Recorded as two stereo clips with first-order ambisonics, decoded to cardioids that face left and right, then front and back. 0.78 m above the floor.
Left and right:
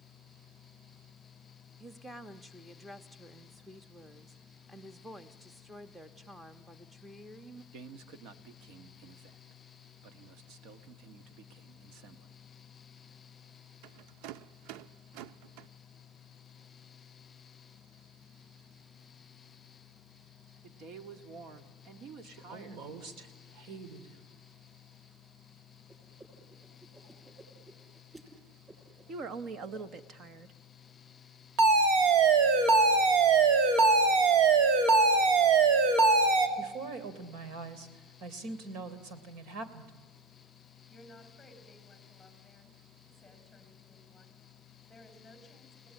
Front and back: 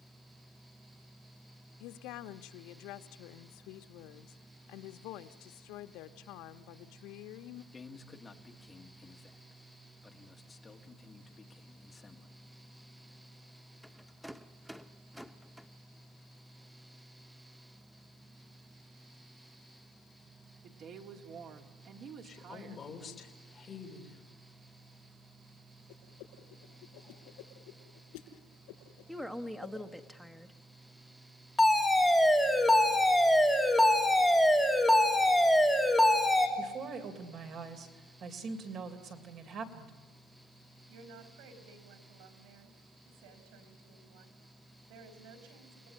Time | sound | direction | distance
1.8 | a woman speaking | 5° right | 1.0 m
7.7 | a man speaking | 75° right | 1.6 m
13.8 | a rattle | 95° right | 0.5 m
20.6 | a woman speaking | 130° right | 2 m
22.2 | a woman speaking | 70° right | 3 m
25.9 | a whoosh | 10° right | 7.5 m
29.1 | a woman speaking | 95° right | 1.0 m
31.6 | a fire alarm | 95° right | 2.5 m
36.6 | a woman speaking | 125° right | 3 m
40.9 | a woman speaking | 175° left | 5 m